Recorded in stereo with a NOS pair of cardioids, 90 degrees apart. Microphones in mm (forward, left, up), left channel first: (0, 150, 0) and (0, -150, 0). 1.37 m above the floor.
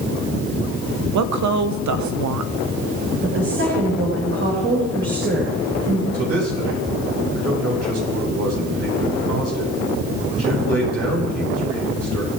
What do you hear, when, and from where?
1.1 s a woman speaking: 65° right, 1.0 m
3.2 s a woman speaking: 40° right, 6.5 m
6.1 s a man speaking: 55° right, 9 m